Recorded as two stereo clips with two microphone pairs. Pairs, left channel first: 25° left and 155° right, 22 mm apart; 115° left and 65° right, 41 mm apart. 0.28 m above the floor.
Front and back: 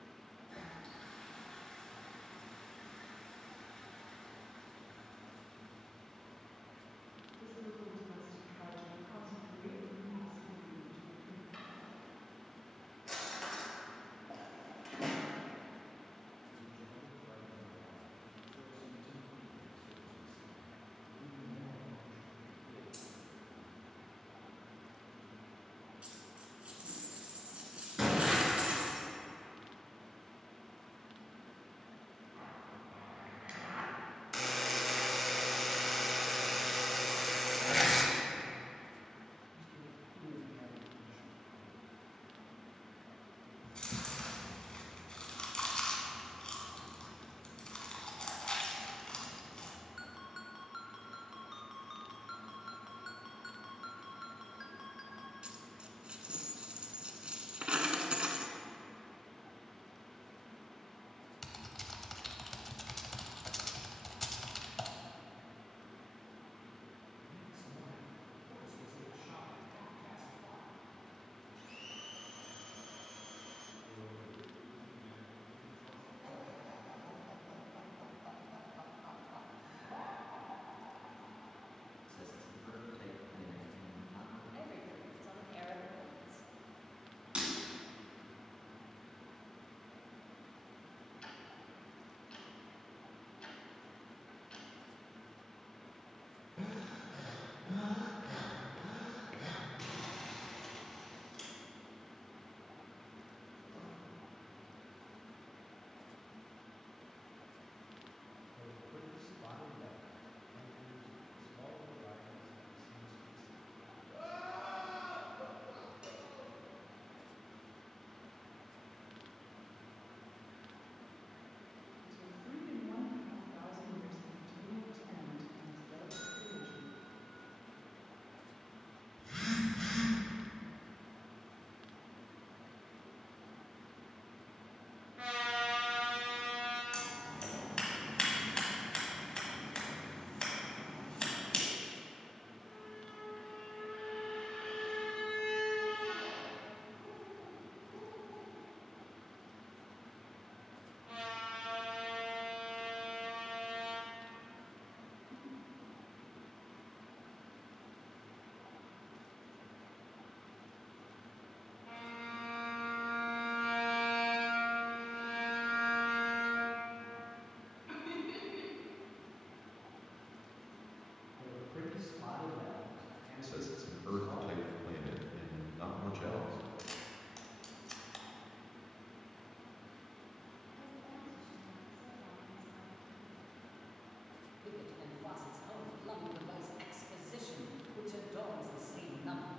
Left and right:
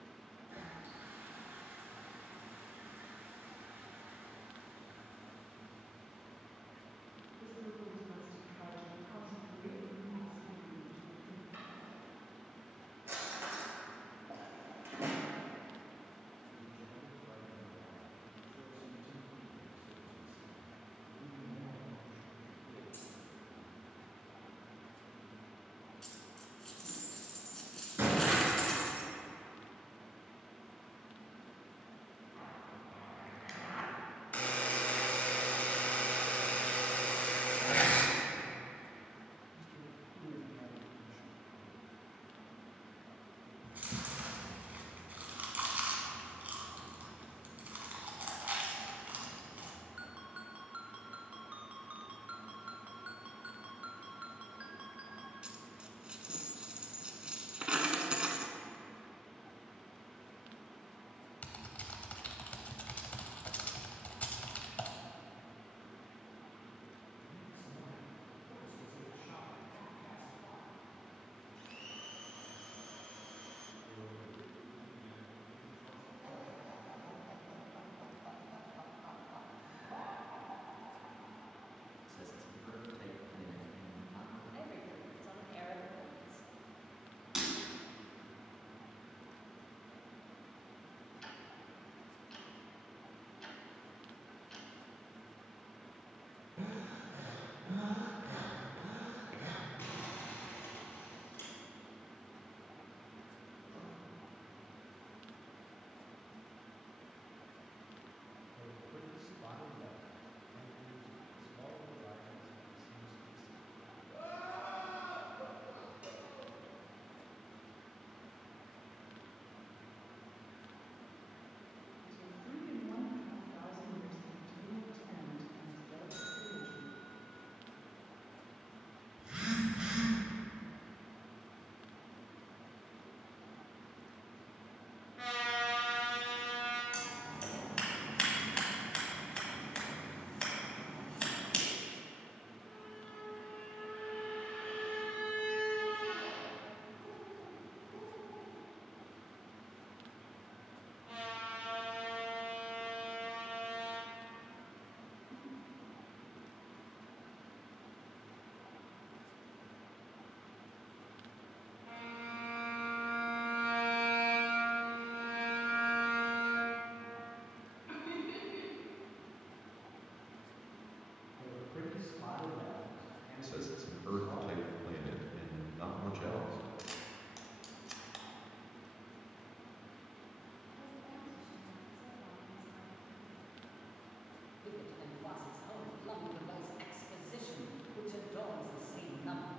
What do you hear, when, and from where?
0.4 s a toilet flushing: 30° right, 1.1 m
7.4 s a woman speaking: 25° right, 3 m
11.5 s a drawer: 60° right, 1.9 m
16.4 s a man speaking: 20° right, 2.5 m
22.9 s a dropped coin: 100° left, 3 m
26.0 s a dropped coin: 165° right, 1.2 m
28.0 s breaking glass: 85° right, 1.9 m
32.4 s a zipper: 150° right, 1.5 m
34.3 s a buzzer: 110° left, 0.9 m
39.5 s a man speaking: 135° right, 1.2 m
43.6 s chewing: 20° right, 1.0 m
50.0 s a ringtone: 90° right, 0.6 m
55.4 s a dropped coin: 125° right, 0.5 m
61.4 s typing on a keyboard: 100° left, 0.6 m
67.2 s a man speaking: 145° left, 2 m
71.5 s a blender: 70° left, 1.2 m
73.8 s a man speaking: 10° left, 2.0 m
76.2 s laughter: 110° right, 1.7 m
82.1 s a man speaking: 35° left, 1.6 m
84.5 s a woman speaking: 80° left, 1.1 m
87.3 s breaking glass: 140° right, 1.7 m
91.2 s ticking: 45° left, 1.2 m
96.6 s breathing: 60° right, 1.3 m
99.8 s crumpling: 100° left, 2.5 m
103.6 s writing: 40° right, 2.5 m
108.6 s a man speaking: 10° left, 1.0 m
114.1 s crying: 120° left, 2.5 m
116.0 s a cowbell: 115° right, 1.3 m
122.0 s a woman speaking: 135° left, 1.4 m
126.1 s a buzzer: 35° right, 2.5 m
129.2 s a phone buzzing: 30° right, 1.3 m
135.2 s a trumpet: 155° right, 2 m
136.9 s scissors: 60° left, 1.5 m
142.6 s a squeak: 60° left, 1.5 m
147.0 s a bird: 5° left, 1.8 m
151.1 s a trumpet: 130° right, 1.8 m
155.2 s a giggle: 155° right, 0.5 m
161.9 s a violin: 35° right, 2.5 m
167.9 s laughter: 95° left, 2.5 m
171.4 s a man speaking: 160° left, 2.5 m
173.4 s a man speaking: 70° right, 0.9 m
176.8 s a camera shutter: straight ahead, 0.9 m
180.8 s a woman speaking: straight ahead, 2 m
184.6 s a man speaking: 150° left, 1.2 m